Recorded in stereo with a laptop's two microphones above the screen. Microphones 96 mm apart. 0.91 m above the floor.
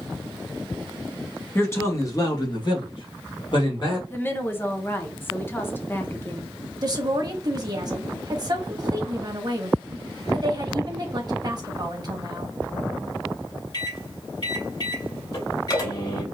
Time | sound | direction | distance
1.6 | a man speaking | 25° left (ahead or behind) | 1.5 m
4.1 | a woman speaking | 20° left (ahead or behind) | 0.7 m
6.8 | a woman speaking | 40° right (ahead or behind) | 1.3 m
13.7 | a microwave | 50° left (ahead or behind) | 1.9 m